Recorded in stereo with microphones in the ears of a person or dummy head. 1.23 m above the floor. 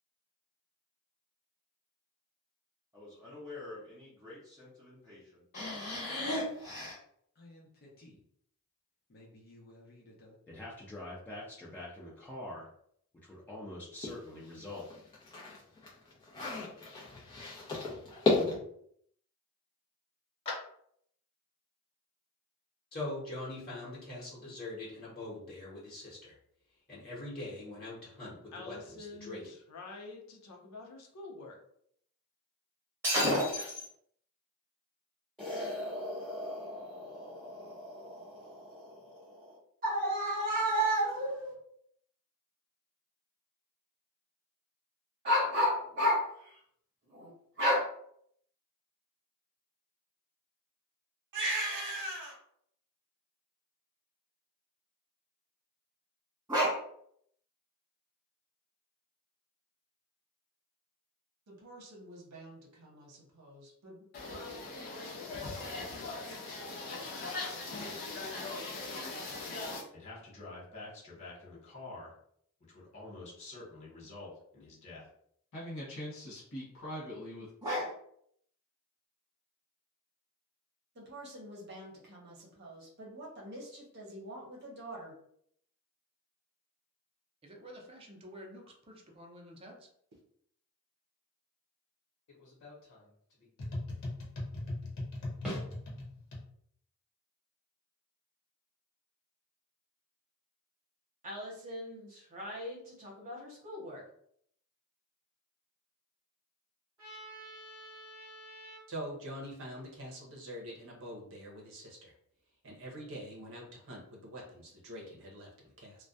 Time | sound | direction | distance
2.9 | a man speaking | 10° right (ahead or behind) | 0.7 m
5.5 | breathing | 20° left (ahead or behind) | 0.8 m
7.3 | a man speaking | 45° left (ahead or behind) | 0.8 m
10.5 | a man speaking | 15° left (ahead or behind) | 0.5 m
14.0 | a zipper | 15° left (ahead or behind) | 0.5 m
20.4 | a clap | 35° left (ahead or behind) | 1.1 m
22.9 | a man speaking | 35° left (ahead or behind) | 1.0 m
28.5 | a woman speaking | 85° left | 0.7 m
33.0 | breaking glass | 15° right (ahead or behind) | 1.0 m
35.4 | an explosion | centre (ahead or behind) | 1.1 m
39.8 | a scream | 35° right (ahead or behind) | 0.8 m
45.2 | a dog barking | 45° right (ahead or behind) | 1.1 m
51.3 | a baby crying | 60° right (ahead or behind) | 0.8 m
56.5 | a dog barking | 15° right (ahead or behind) | 1.4 m
61.5 | a woman speaking | 85° right | 0.8 m
64.1 | frying | 50° left (ahead or behind) | 0.7 m
69.9 | a man speaking | 40° left (ahead or behind) | 1.2 m
75.5 | a man speaking | 65° left (ahead or behind) | 1.4 m
77.6 | a dog barking | 15° right (ahead or behind) | 0.6 m
81.0 | a woman speaking | 50° right (ahead or behind) | 0.8 m
87.4 | a man speaking | 25° right (ahead or behind) | 0.6 m
90.1 | a zipper | 50° right (ahead or behind) | 0.6 m
92.3 | a man speaking | 75° left (ahead or behind) | 1.0 m
93.6 | tapping | 75° left (ahead or behind) | 0.9 m
95.5 | a snare drum | 5° right (ahead or behind) | 0.9 m
101.2 | a woman speaking | 40° right (ahead or behind) | 0.8 m
107.0 | a trumpet | 25° right (ahead or behind) | 1.3 m
108.9 | a man speaking | 60° right (ahead or behind) | 0.7 m